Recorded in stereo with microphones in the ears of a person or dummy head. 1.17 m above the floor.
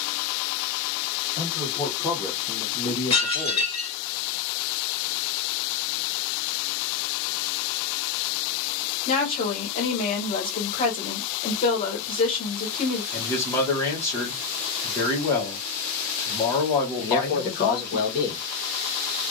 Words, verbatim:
and to report progress from the committee as a whole. Naturally, any man who has been president and filled other positions accumulates. And his mother answered, "Very well. Tomorrow I will buy the cause of well-being."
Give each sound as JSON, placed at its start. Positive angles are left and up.
{"t": 1.4, "sound": "a man speaking", "side_deg": -15, "distance_m": 1.3}
{"t": 3.1, "sound": "dishes clattering", "side_deg": 40, "distance_m": 1.6}
{"t": 9.1, "sound": "a woman speaking", "side_deg": 40, "distance_m": 1.4}
{"t": 13.1, "sound": "a man speaking", "side_deg": 15, "distance_m": 1.4}
{"t": 17.0, "sound": "a man speaking", "side_deg": 55, "distance_m": 1.0}